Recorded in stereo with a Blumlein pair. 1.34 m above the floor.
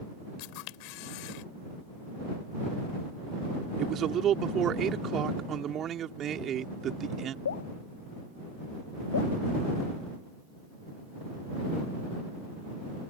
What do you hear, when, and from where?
0.4 s a camera shutter: 45° left
3.8 s a man speaking: 25° right
7.5 s dripping: 65° left